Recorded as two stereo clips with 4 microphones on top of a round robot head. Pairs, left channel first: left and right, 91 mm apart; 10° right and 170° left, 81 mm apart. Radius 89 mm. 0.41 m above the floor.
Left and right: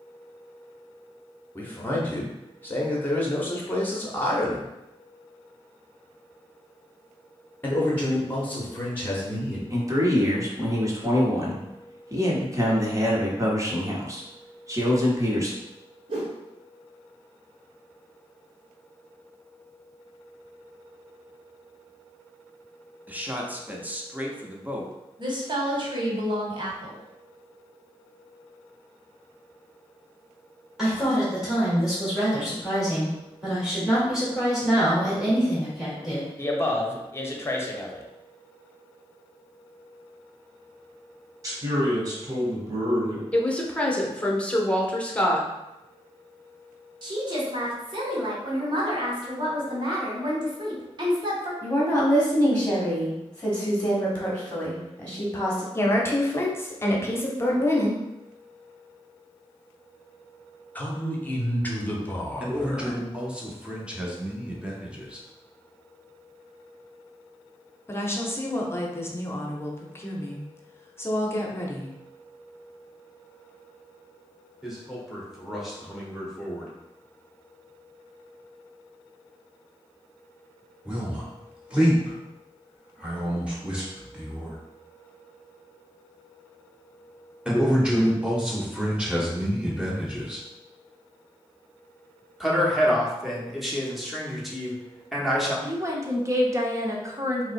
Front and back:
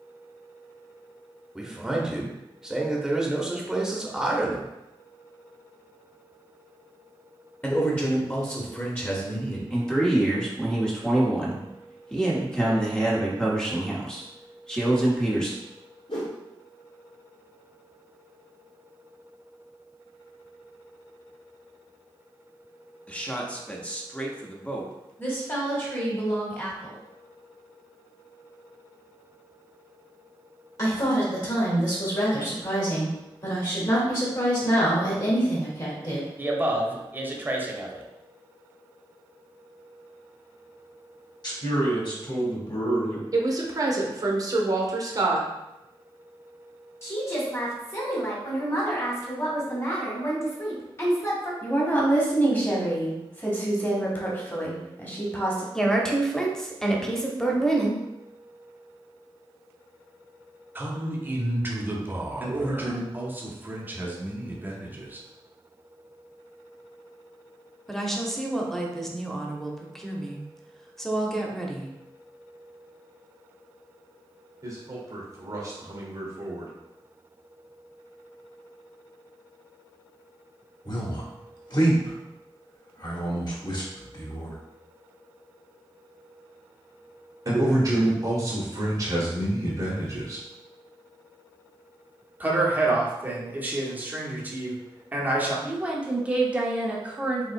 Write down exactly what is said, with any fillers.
We find you saying that there is no such place as Ireland. And overjoyed Balsam Fred Chesney, in three years, when he was twenty-one, he had become the head of a publishing house, Shields and Peterson. The shot sped straight for the boat. This fallow tree belonged Apple. I thought at the time this was rather surprising, but I should not be surprised now at anything a cat did. The above is a tracing of it. Experience told the bird. It was a present from Sir Walter Scott. She just laughed silly-like when her mother asked her what was the matter and went to sleep, and slept for— You are not listening, Cherie, said Suzanne reproachfully, as she paused. Here are two flints and a piece of bird linen. Come into the bar. And overjoyed also French has many advantages. But I shall see what light this new honor will procure me, so I'll get ready. His helper thrust Hummingbird forward. Wilma, leap! I almost whispered the order. And overjoyed also French has many advantages. Cut her head off, then, if she is a stranger to you, and I shall— You went and gave Diana current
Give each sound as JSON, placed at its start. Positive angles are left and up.
{"t": 1.6, "sound": "a man speaking", "azimuth_deg": 95, "distance_m": 0.9}
{"t": 7.6, "sound": "a man speaking", "azimuth_deg": 35, "distance_m": 0.9}
{"t": 9.7, "sound": "a man speaking", "azimuth_deg": -85, "distance_m": 1.1}
{"t": 16.1, "sound": "a whoosh", "azimuth_deg": -50, "distance_m": 1.1}
{"t": 23.1, "sound": "a man speaking", "azimuth_deg": -55, "distance_m": 0.7}
{"t": 25.2, "sound": "a woman speaking", "azimuth_deg": -75, "distance_m": 1.3}
{"t": 30.8, "sound": "a woman speaking", "azimuth_deg": -5, "distance_m": 1.8}
{"t": 36.4, "sound": "a man speaking", "azimuth_deg": 125, "distance_m": 1.0}
{"t": 41.4, "sound": "a man speaking", "azimuth_deg": -40, "distance_m": 1.8}
{"t": 43.3, "sound": "a woman speaking", "azimuth_deg": 165, "distance_m": 1.0}
{"t": 47.0, "sound": "a woman speaking", "azimuth_deg": -65, "distance_m": 1.4}
{"t": 51.6, "sound": "a woman speaking", "azimuth_deg": 30, "distance_m": 1.5}
{"t": 55.8, "sound": "a woman speaking", "azimuth_deg": 65, "distance_m": 0.9}
{"t": 60.8, "sound": "a man speaking", "azimuth_deg": 140, "distance_m": 1.0}
{"t": 62.4, "sound": "a man speaking", "azimuth_deg": -160, "distance_m": 1.1}
{"t": 67.9, "sound": "a woman speaking", "azimuth_deg": 70, "distance_m": 0.9}
{"t": 74.6, "sound": "a man speaking", "azimuth_deg": -175, "distance_m": 1.9}
{"t": 80.8, "sound": "a man speaking", "azimuth_deg": -10, "distance_m": 1.4}
{"t": 87.5, "sound": "a man speaking", "azimuth_deg": -165, "distance_m": 1.9}
{"t": 92.4, "sound": "a man speaking", "azimuth_deg": -175, "distance_m": 1.1}
{"t": 95.7, "sound": "a woman speaking", "azimuth_deg": -125, "distance_m": 0.9}